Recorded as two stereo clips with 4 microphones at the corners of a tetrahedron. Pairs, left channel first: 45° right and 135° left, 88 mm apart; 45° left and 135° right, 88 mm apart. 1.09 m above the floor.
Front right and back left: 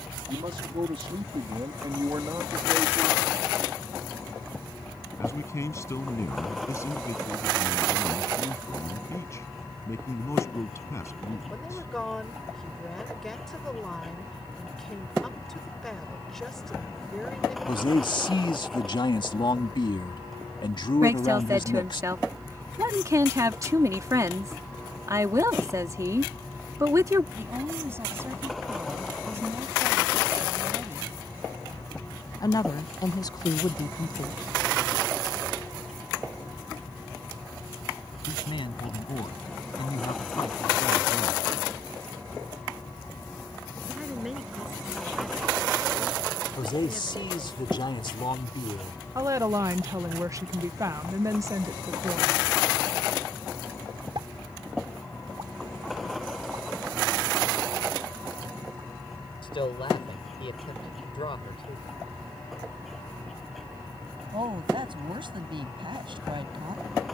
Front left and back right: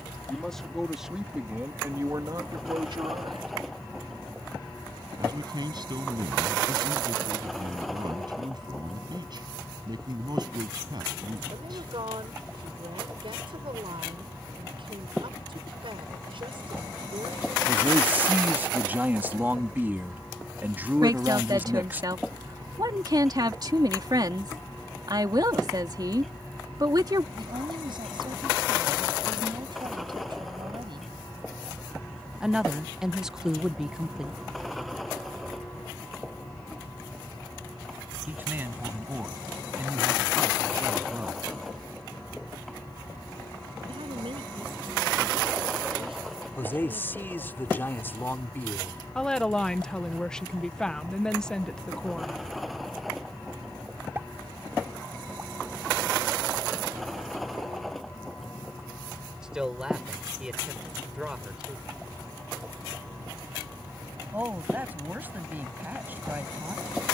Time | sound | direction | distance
0.3 | a man speaking | 125° left | ?
5.2 | a man speaking | 100° right | ?
11.5 | a woman speaking | 130° right | ?
17.7 | a man speaking | 70° right | ?
21.0 | a woman speaking | 175° right | ?
27.4 | a woman speaking | 165° right | ?
32.4 | a woman speaking | 55° right | ?
38.3 | a man speaking | 70° right | ?
43.9 | a woman speaking | 140° right | ?
46.6 | a man speaking | 20° right | ?
49.1 | a woman speaking | 120° left | ?
54.1 | a pop | 160° left | ?
59.4 | a man speaking | 55° right | ?
64.3 | a woman speaking | 155° left | ?